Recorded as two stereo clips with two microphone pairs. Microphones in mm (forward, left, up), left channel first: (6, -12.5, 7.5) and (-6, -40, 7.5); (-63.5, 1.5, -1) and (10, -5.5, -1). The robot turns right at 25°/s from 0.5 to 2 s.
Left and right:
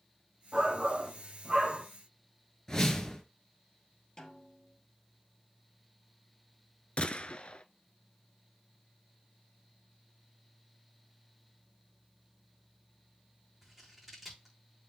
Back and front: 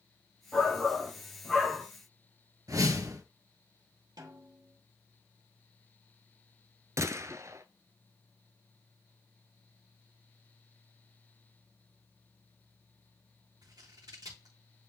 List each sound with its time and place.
0.5 s a shout: 130° right, 1.2 m; by 1.9 s 95° right, 1.2 m
2.7 s a whoosh: straight ahead, 1.5 m
4.2 s a snare drum: 5° right, 2.5 m
7.0 s a gunshot: 25° left, 0.5 m
13.6 s scissors: 35° right, 3 m